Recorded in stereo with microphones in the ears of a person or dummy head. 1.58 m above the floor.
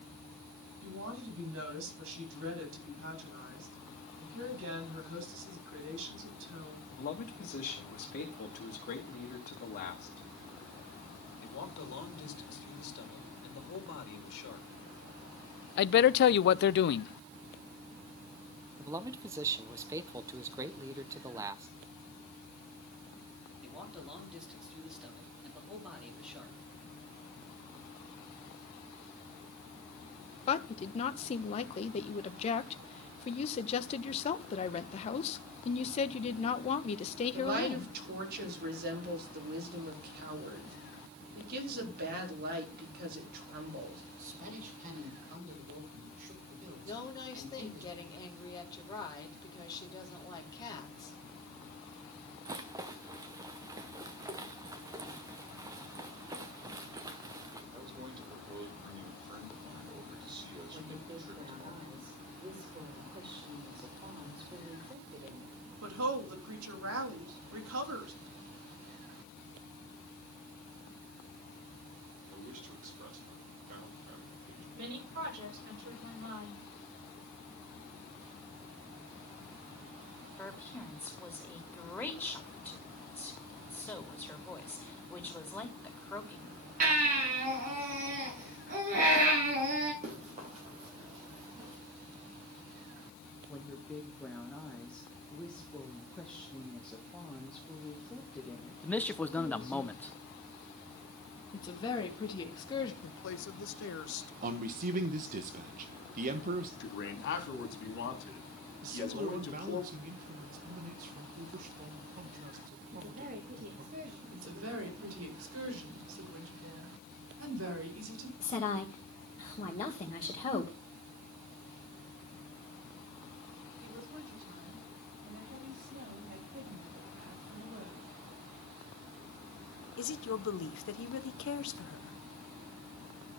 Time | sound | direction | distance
0.8 | a woman speaking | 75° right (ahead or behind) | 7 m
6.9 | a man speaking | 45° left (ahead or behind) | 1.7 m
11.4 | a man speaking | 60° left (ahead or behind) | 3 m
15.8 | a man speaking | 55° left (ahead or behind) | 0.6 m
18.8 | a man speaking | 20° right (ahead or behind) | 0.6 m
23.6 | a man speaking | 5° right (ahead or behind) | 4.5 m
30.5 | a woman speaking | 35° left (ahead or behind) | 1.2 m
37.3 | a woman speaking | 55° right (ahead or behind) | 4 m
44.2 | a man speaking | 45° right (ahead or behind) | 6.5 m
46.8 | a woman speaking | 20° left (ahead or behind) | 3.5 m
52.5 | a rattle | 10° right (ahead or behind) | 0.7 m
57.7 | a man speaking | 25° right (ahead or behind) | 4.5 m
60.7 | a woman speaking | 20° right (ahead or behind) | 1.9 m
65.8 | a woman speaking | 85° right | 3 m
72.3 | a man speaking | 45° right (ahead or behind) | 7.5 m
74.8 | a woman speaking | 60° right (ahead or behind) | 7.5 m
80.4 | a woman speaking | 10° left (ahead or behind) | 2.5 m
86.8 | a baby crying | 45° right (ahead or behind) | 7 m
90.0 | running footsteps | 40° right (ahead or behind) | 5.5 m
93.5 | a woman speaking | 5° left (ahead or behind) | 1.8 m
98.8 | a man speaking | 10° left (ahead or behind) | 0.7 m
101.5 | a woman speaking | 20° left (ahead or behind) | 1.9 m
103.0 | a woman speaking | 65° left (ahead or behind) | 1.3 m
104.4 | a man speaking | 45° right (ahead or behind) | 0.9 m
106.8 | a man speaking | 65° left (ahead or behind) | 3.5 m
108.8 | a man speaking | 50° right (ahead or behind) | 1.5 m
112.9 | a woman speaking | 50° right (ahead or behind) | 2.5 m
114.3 | a woman speaking | 80° right | 4.5 m
118.4 | a woman speaking | 25° left (ahead or behind) | 1.6 m
123.8 | a woman speaking | 50° right (ahead or behind) | 7 m
130.0 | a woman speaking | 65° left (ahead or behind) | 1.1 m